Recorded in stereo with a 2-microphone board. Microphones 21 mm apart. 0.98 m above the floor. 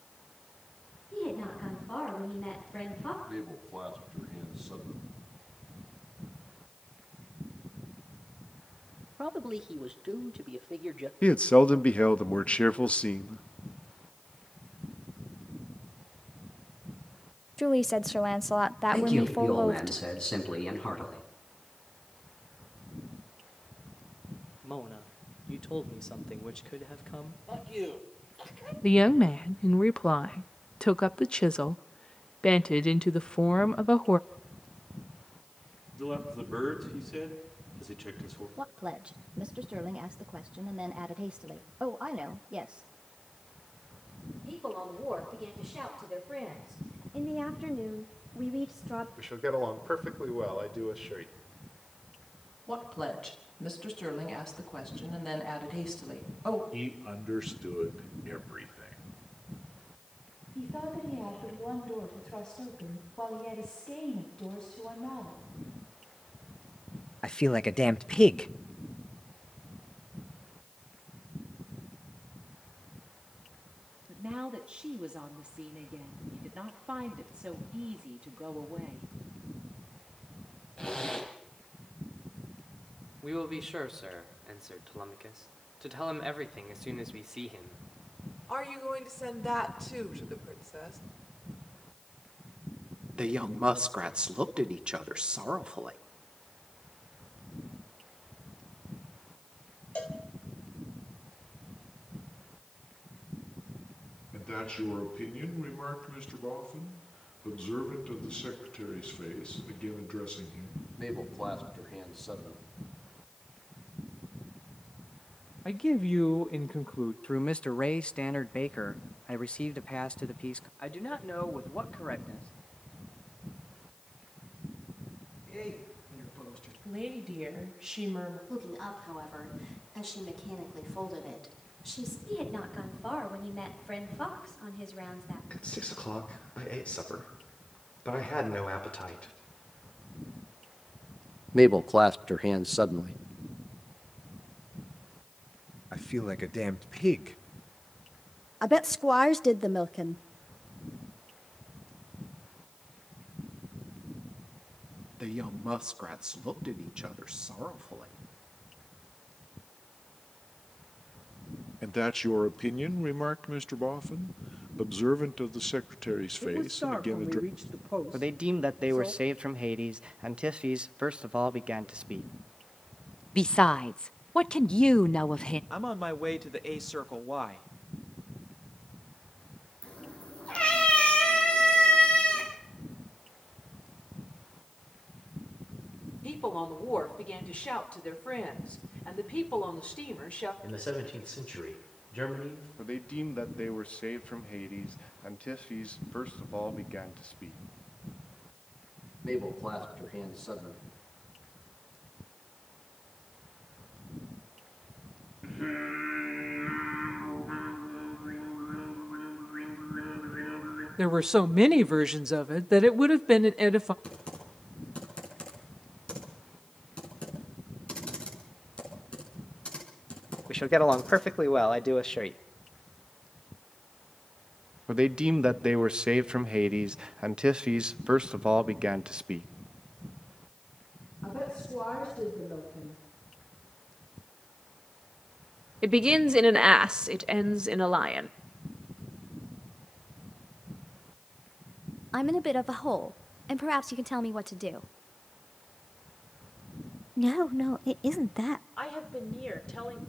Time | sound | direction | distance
1.1 | a woman speaking | 70° left (ahead or behind) | 9.5 m
3.3 | a man speaking | centre (ahead or behind) | 6 m
9.2 | a man speaking | 25° right (ahead or behind) | 1.9 m
11.2 | a man speaking | 70° left (ahead or behind) | 0.9 m
17.6 | a woman speaking | 15° left (ahead or behind) | 0.7 m
18.9 | a man speaking | 45° left (ahead or behind) | 8.5 m
24.6 | a man speaking | 30° left (ahead or behind) | 1.6 m
27.5 | a man speaking | 15° left (ahead or behind) | 3.5 m
28.8 | a woman speaking | 40° left (ahead or behind) | 0.7 m
36.0 | a man speaking | 15° left (ahead or behind) | 6 m
38.6 | a woman speaking | 55° right (ahead or behind) | 1.3 m
44.5 | a woman speaking | centre (ahead or behind) | 4.5 m
47.1 | a woman speaking | 10° right (ahead or behind) | 1.5 m
49.2 | a man speaking | centre (ahead or behind) | 3 m
52.7 | a woman speaking | 30° left (ahead or behind) | 8 m
56.7 | a man speaking | 5° right (ahead or behind) | 3.5 m
60.5 | a woman speaking | 40° left (ahead or behind) | 7 m
67.2 | a man speaking | 40° left (ahead or behind) | 0.6 m
74.1 | a woman speaking | 50° right (ahead or behind) | 2 m
80.8 | a zipper | 40° left (ahead or behind) | 6 m
83.2 | a man speaking | 15° right (ahead or behind) | 2.5 m
88.5 | a woman speaking | 5° left (ahead or behind) | 3.5 m
93.2 | a woman speaking | 45° right (ahead or behind) | 1.9 m
100.0 | a cowbell | 90° left | 3 m
104.3 | a man speaking | 55° left (ahead or behind) | 8.5 m
111.0 | a man speaking | 10° left (ahead or behind) | 6.5 m
115.7 | a man speaking | 40° left (ahead or behind) | 0.9 m
117.2 | a man speaking | 55° left (ahead or behind) | 0.6 m
120.8 | a man speaking | 80° left | 1.9 m
125.5 | a man speaking | 50° left (ahead or behind) | 7 m
126.8 | a woman speaking | 10° right (ahead or behind) | 7 m
128.5 | a woman speaking | 20° left (ahead or behind) | 9 m
132.3 | a woman speaking | 30° left (ahead or behind) | 7 m
135.5 | a man speaking | 80° left | 4 m
141.5 | a man speaking | 5° right (ahead or behind) | 0.7 m
145.9 | a man speaking | 10° left (ahead or behind) | 0.7 m
148.6 | a woman speaking | 15° left (ahead or behind) | 0.6 m
155.2 | a woman speaking | 30° right (ahead or behind) | 1.4 m
161.8 | a man speaking | 20° left (ahead or behind) | 0.8 m
166.4 | a woman speaking | 20° right (ahead or behind) | 1.5 m
168.1 | a man speaking | 55° right (ahead or behind) | 0.9 m
173.3 | a woman speaking | 40° left (ahead or behind) | 0.5 m
175.7 | a man speaking | centre (ahead or behind) | 1.1 m
179.8 | a cat meowing | 80° left | 5.5 m
186.2 | a woman speaking | 75° left (ahead or behind) | 4 m
190.6 | a man speaking | 60° left (ahead or behind) | 4 m
192.8 | a man speaking | 65° left (ahead or behind) | 1.7 m
199.2 | a man speaking | 25° left (ahead or behind) | 8.5 m
205.4 | singing | 30° left (ahead or behind) | 8 m
211.0 | a woman speaking | 20° right (ahead or behind) | 0.8 m
214.0 | typing on a keyboard | 70° left (ahead or behind) | 6.5 m
220.5 | a man speaking | 25° left (ahead or behind) | 1.0 m
224.9 | a man speaking | 50° right (ahead or behind) | 1.0 m
231.2 | a woman speaking | 60° left (ahead or behind) | 8.5 m
235.8 | a woman speaking | 35° right (ahead or behind) | 1.0 m
242.1 | a woman speaking | centre (ahead or behind) | 0.6 m
247.2 | a woman speaking | 5° left (ahead or behind) | 0.6 m
248.8 | a woman speaking | 35° left (ahead or behind) | 4 m